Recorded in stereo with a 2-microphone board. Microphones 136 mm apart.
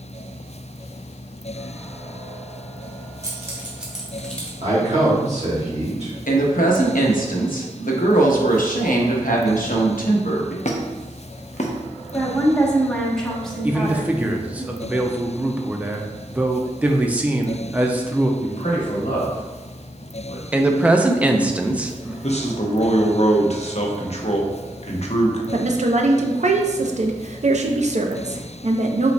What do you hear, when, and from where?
3.2 s keys jangling: 25° right (ahead or behind), 1.2 m; by 4.5 s 10° left (ahead or behind), 1.1 m
4.6 s a man speaking: 55° right (ahead or behind), 1.4 m
6.3 s a woman speaking: 85° left, 0.9 m
10.7 s a squeak: 60° left (ahead or behind), 0.6 m
12.1 s a woman speaking: 5° left (ahead or behind), 1.0 m
13.6 s a man speaking: 10° right (ahead or behind), 0.5 m
18.4 s a man speaking: 80° left, 1.5 m
20.5 s a woman speaking: 10° right (ahead or behind), 0.5 m
22.2 s a man speaking: 50° left (ahead or behind), 0.8 m
25.5 s a woman speaking: 60° right (ahead or behind), 0.6 m